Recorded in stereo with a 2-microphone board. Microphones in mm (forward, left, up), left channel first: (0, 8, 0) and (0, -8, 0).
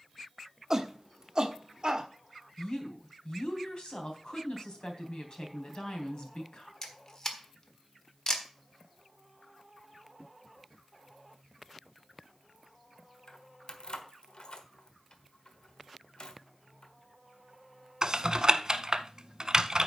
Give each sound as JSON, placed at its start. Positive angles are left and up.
{"t": 0.7, "sound": "a shout", "side_deg": -30, "distance_m": 1.0}
{"t": 2.6, "sound": "a woman speaking", "side_deg": 55, "distance_m": 3.5}
{"t": 6.8, "sound": "a camera shutter", "side_deg": 40, "distance_m": 1.4}
{"t": 13.3, "sound": "keys jangling", "side_deg": 65, "distance_m": 1.3}
{"t": 18.0, "sound": "typing on a keyboard", "side_deg": -45, "distance_m": 0.7}